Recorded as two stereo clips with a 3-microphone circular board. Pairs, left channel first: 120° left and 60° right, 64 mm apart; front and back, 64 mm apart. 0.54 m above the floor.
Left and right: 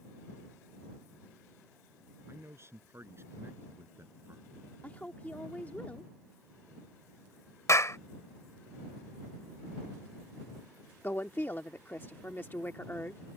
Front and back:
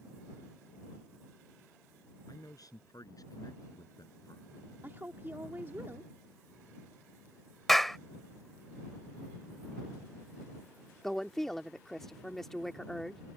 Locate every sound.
2.3 s a man speaking: 15° right; by 4.6 s 10° right
4.8 s a woman speaking: 165° left
7.7 s a clap: 85° left
11.0 s a woman speaking: 80° left